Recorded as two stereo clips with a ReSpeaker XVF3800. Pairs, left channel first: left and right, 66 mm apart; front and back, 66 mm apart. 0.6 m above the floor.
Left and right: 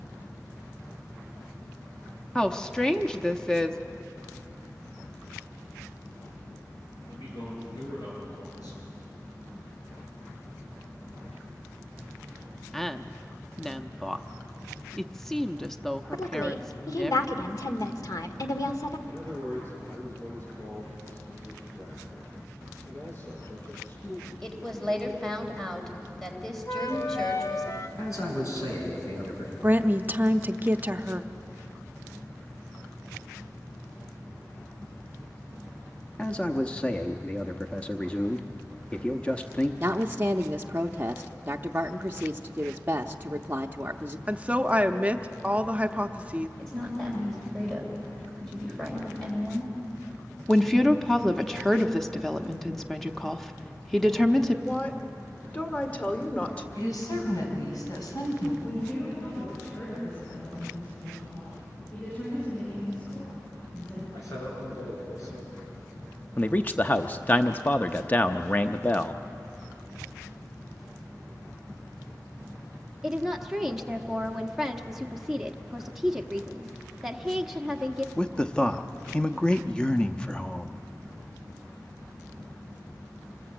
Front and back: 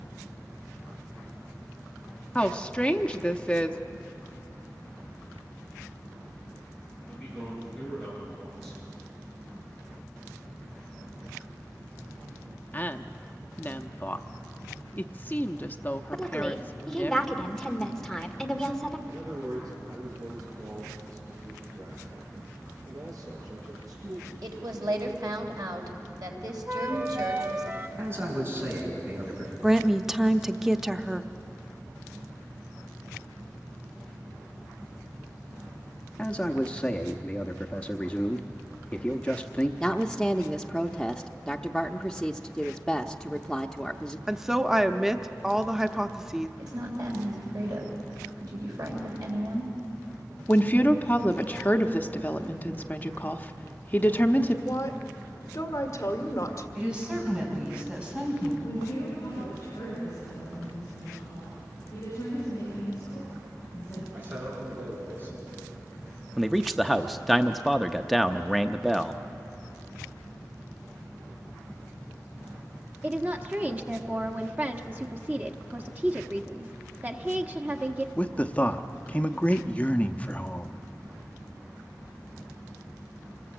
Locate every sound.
2.4 s a woman speaking: 30° left, 0.8 m
7.1 s a man speaking: 85° left, 9.5 m
12.7 s a woman speaking: 10° left, 0.6 m
16.1 s a woman speaking: 85° left, 1.5 m
19.1 s a man speaking: 150° left, 9 m
24.4 s a woman speaking: 175° left, 3 m
26.7 s a flute: 125° left, 0.9 m
28.0 s a man speaking: 130° left, 5.5 m
29.6 s a woman speaking: 95° right, 0.7 m
36.2 s a man speaking: 40° left, 0.8 m
39.8 s a woman speaking: 75° right, 0.6 m
44.3 s a woman speaking: 100° right, 0.7 m
46.6 s a woman speaking: 175° left, 3 m
50.5 s a woman speaking: 10° left, 0.9 m
54.6 s a woman speaking: 25° left, 1.7 m
56.8 s a woman speaking: 105° left, 5 m
58.6 s a woman speaking: 40° left, 8 m
64.1 s a man speaking: 125° left, 6 m
66.4 s a man speaking: 90° left, 0.6 m
73.0 s a woman speaking: 165° right, 1.1 m
78.2 s a man speaking: 30° left, 0.7 m